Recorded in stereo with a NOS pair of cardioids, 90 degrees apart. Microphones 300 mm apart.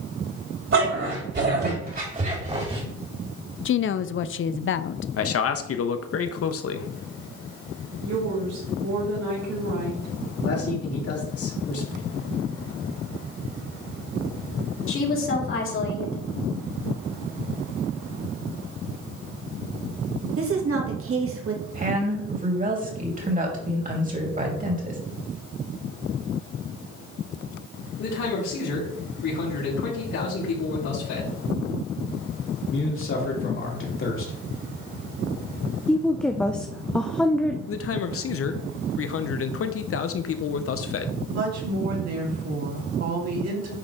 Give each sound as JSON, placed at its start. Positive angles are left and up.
{"t": 0.7, "sound": "a dog barking", "azimuth_deg": -45, "distance_m": 3.0}
{"t": 3.6, "sound": "a woman speaking", "azimuth_deg": 45, "distance_m": 0.5}
{"t": 5.2, "sound": "a man speaking", "azimuth_deg": 50, "distance_m": 1.0}
{"t": 8.0, "sound": "a woman speaking", "azimuth_deg": -70, "distance_m": 4.0}
{"t": 10.4, "sound": "a man speaking", "azimuth_deg": 50, "distance_m": 3.5}
{"t": 14.9, "sound": "a woman speaking", "azimuth_deg": 45, "distance_m": 3.5}
{"t": 20.4, "sound": "a woman speaking", "azimuth_deg": -45, "distance_m": 2.0}
{"t": 21.7, "sound": "a woman speaking", "azimuth_deg": -25, "distance_m": 3.0}
{"t": 28.0, "sound": "a man speaking", "azimuth_deg": 65, "distance_m": 4.0}
{"t": 32.7, "sound": "a man speaking", "azimuth_deg": 40, "distance_m": 3.0}
{"t": 35.9, "sound": "a woman speaking", "azimuth_deg": 5, "distance_m": 0.5}
{"t": 37.7, "sound": "a man speaking", "azimuth_deg": 50, "distance_m": 1.0}
{"t": 41.3, "sound": "a woman speaking", "azimuth_deg": -60, "distance_m": 3.0}